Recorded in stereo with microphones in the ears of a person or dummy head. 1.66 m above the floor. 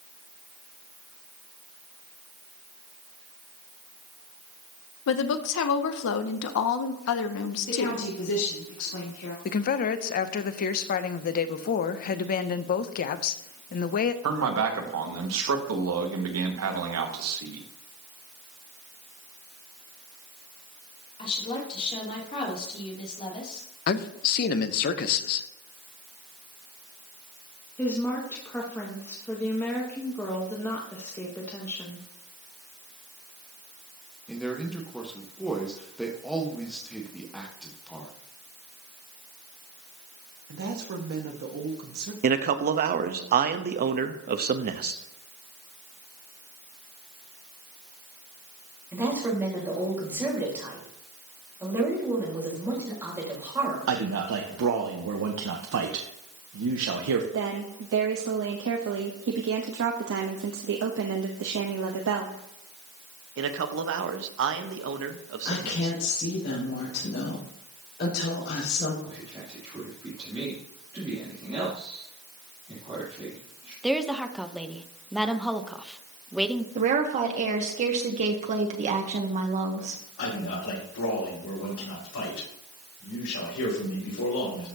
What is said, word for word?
But the books have overflowed into all the other rooms, too. The county position, explained Carol. The Confederates, after the fierce fighting of the day before, had abandoned both gaps, and the way I turned my back upon them, struck the lug, and began paddling out to sea. I should like to show my prowess to you, Miss Levis. I've seen him in circuses. His marked preference for the American girl did not escape attention. In their intercourse with boys, they always take the active part. And that's for men of the old conservative. In a couple of hours, I am the owner of some nests. And that's for men of the old conservative type. A married woman with as much an object of horror. I do not like brawling where one cannot fight. You shall hear it. Then, very slowly and carefully, he began to drop the diamonds into the open end of the chamois leather belt. In a couple of hours, I am the owner of some... I can't see them, Martineau, until I some... They can't take what it be to me to be anything else, inquired Kate. There is the Harkov lady, Madame Holocaust, waiting. The rarefied air scarcely gave play to the action of my lungs. I do not like brawling where one cannot fight. You shall hear from me before long.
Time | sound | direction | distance
5.1 | a woman speaking | 70° left (ahead or behind) | 0.7 m
7.7 | a woman speaking | 70° left (ahead or behind) | 1.9 m
9.4 | a woman speaking | 50° left (ahead or behind) | 0.6 m
14.2 | a man speaking | 75° right (ahead or behind) | 1.5 m
21.2 | a woman speaking | 30° left (ahead or behind) | 2.5 m
23.9 | a man speaking | 50° left (ahead or behind) | 0.7 m
27.8 | a woman speaking | 10° left (ahead or behind) | 1.6 m
34.3 | a man speaking | centre (ahead or behind) | 1.1 m
40.5 | a woman speaking | 50° right (ahead or behind) | 1.2 m
42.2 | a man speaking | 45° right (ahead or behind) | 0.7 m
48.9 | a woman speaking | 15° right (ahead or behind) | 3.5 m
53.9 | a man speaking | 65° right (ahead or behind) | 0.8 m
57.3 | a woman speaking | 70° right (ahead or behind) | 0.9 m
63.4 | a man speaking | 65° right (ahead or behind) | 1.0 m
65.5 | a woman speaking | 60° left (ahead or behind) | 4.5 m
69.0 | a man speaking | 25° right (ahead or behind) | 3 m
73.8 | a woman speaking | centre (ahead or behind) | 0.7 m
76.8 | a woman speaking | 35° right (ahead or behind) | 0.8 m
80.2 | a man speaking | 80° left | 4.5 m